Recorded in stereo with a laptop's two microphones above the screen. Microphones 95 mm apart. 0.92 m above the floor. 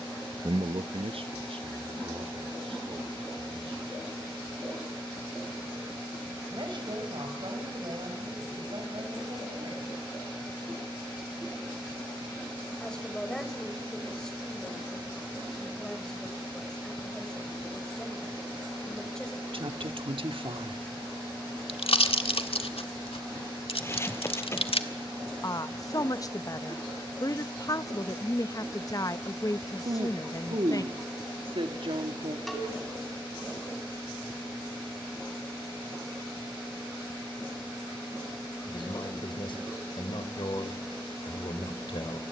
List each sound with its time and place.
0.4 s a man speaking: 50° right (ahead or behind), 0.5 m; by 4.3 s 75° right (ahead or behind), 4 m
6.5 s a woman speaking: 55° right (ahead or behind), 5.5 m
12.8 s a woman speaking: 5° left (ahead or behind), 5.5 m
19.5 s a woman speaking: 70° right (ahead or behind), 1.8 m
21.7 s a pop: 85° left, 1.5 m
23.8 s footsteps: 30° left (ahead or behind), 1.6 m
25.4 s a woman speaking: 40° left (ahead or behind), 0.9 m
29.9 s a woman speaking: 70° right (ahead or behind), 2 m
32.5 s a cowbell: centre (ahead or behind), 3 m
38.7 s a man speaking: 60° left (ahead or behind), 3 m